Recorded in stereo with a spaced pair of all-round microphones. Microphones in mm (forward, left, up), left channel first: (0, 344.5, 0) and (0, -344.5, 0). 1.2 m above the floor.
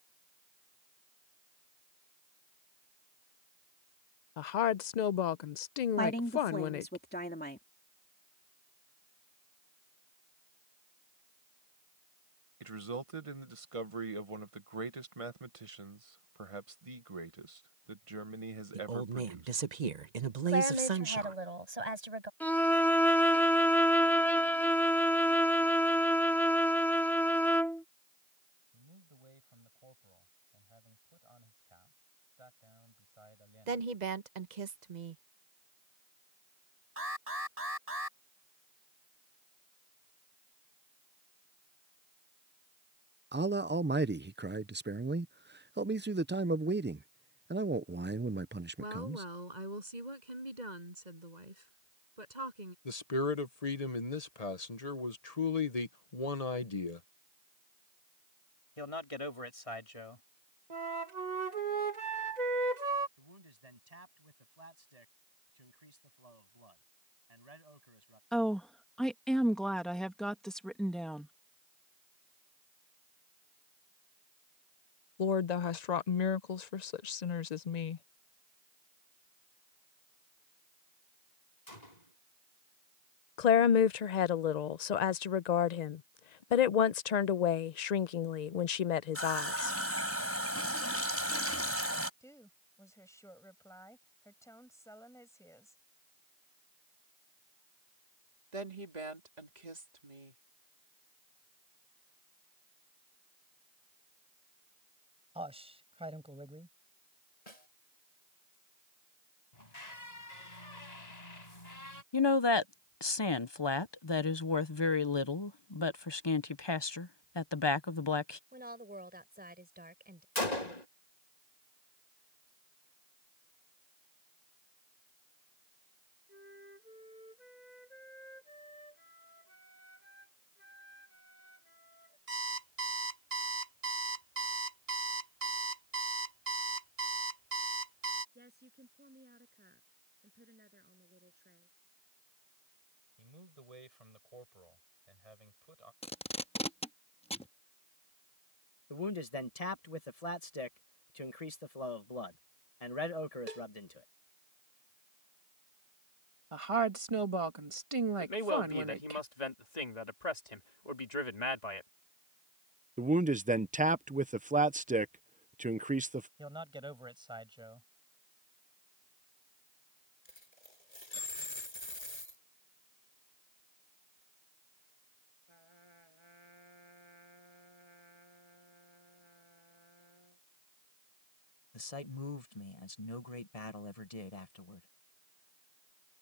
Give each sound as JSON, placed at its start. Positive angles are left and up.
{"t": 4.4, "sound": "a woman speaking", "side_deg": 80}
{"t": 6.0, "sound": "a woman speaking", "side_deg": 15}
{"t": 12.6, "sound": "a man speaking", "side_deg": -50}
{"t": 18.7, "sound": "a woman speaking", "side_deg": -75}
{"t": 20.5, "sound": "a woman speaking", "side_deg": -65}
{"t": 22.4, "sound": "a violin", "side_deg": 5}
{"t": 28.7, "sound": "a man speaking", "side_deg": -50}
{"t": 33.7, "sound": "a woman speaking", "side_deg": -85}
{"t": 37.0, "sound": "an alarm", "side_deg": -60}
{"t": 43.3, "sound": "a man speaking", "side_deg": -15}
{"t": 48.8, "sound": "a woman speaking", "side_deg": -85}
{"t": 52.9, "sound": "a man speaking", "side_deg": 60}
{"t": 58.8, "sound": "a man speaking", "side_deg": 50}
{"t": 60.7, "sound": "a flute", "side_deg": -75}
{"t": 63.2, "sound": "a man speaking", "side_deg": -60}
{"t": 68.3, "sound": "a woman speaking", "side_deg": 0}
{"t": 75.2, "sound": "a woman speaking", "side_deg": 75}
{"t": 81.7, "sound": "a gunshot", "side_deg": 80}
{"t": 83.4, "sound": "a woman speaking", "side_deg": 75}
{"t": 89.2, "sound": "a running tap", "side_deg": 20}
{"t": 92.2, "sound": "a woman speaking", "side_deg": 5}
{"t": 98.5, "sound": "a woman speaking", "side_deg": -80}
{"t": 105.3, "sound": "a man speaking", "side_deg": -10}
{"t": 107.5, "sound": "a snare drum", "side_deg": 65}
{"t": 109.5, "sound": "a squeak", "side_deg": 80}
{"t": 112.1, "sound": "a woman speaking", "side_deg": 40}
{"t": 118.5, "sound": "a woman speaking", "side_deg": -15}
{"t": 120.3, "sound": "a gunshot", "side_deg": 75}
{"t": 126.3, "sound": "a flute", "side_deg": 85}
{"t": 132.3, "sound": "an alarm clock", "side_deg": -55}
{"t": 138.3, "sound": "a woman speaking", "side_deg": -15}
{"t": 143.2, "sound": "a man speaking", "side_deg": -60}
{"t": 146.0, "sound": "tape being pulled", "side_deg": 10}
{"t": 148.9, "sound": "a man speaking", "side_deg": 60}
{"t": 153.5, "sound": "a cowbell", "side_deg": -60}
{"t": 156.5, "sound": "a woman speaking", "side_deg": -45}
{"t": 158.2, "sound": "a man speaking", "side_deg": 75}
{"t": 163.0, "sound": "a man speaking", "side_deg": -10}
{"t": 166.4, "sound": "a man speaking", "side_deg": -5}
{"t": 170.2, "sound": "a dropped coin", "side_deg": 65}
{"t": 175.5, "sound": "a trumpet", "side_deg": -40}
{"t": 181.7, "sound": "a man speaking", "side_deg": 60}